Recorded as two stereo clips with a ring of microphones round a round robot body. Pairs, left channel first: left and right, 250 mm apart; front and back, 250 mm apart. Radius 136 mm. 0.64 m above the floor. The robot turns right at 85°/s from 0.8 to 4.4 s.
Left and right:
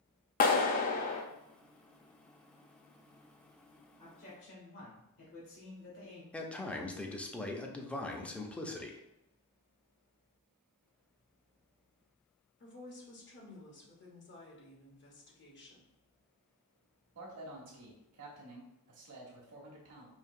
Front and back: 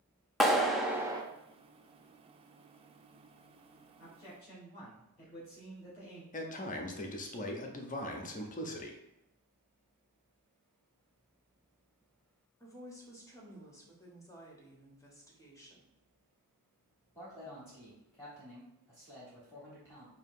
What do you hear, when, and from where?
0.4 s a clap: 90° left, 0.6 m; by 1.2 s 125° left, 0.6 m
4.0 s a man speaking: 30° left, 2 m; by 6.2 s 65° left, 2 m
6.3 s a man speaking: 10° left, 0.5 m
12.6 s a woman speaking: 75° left, 1.2 m
17.1 s a man speaking: 80° right, 1.1 m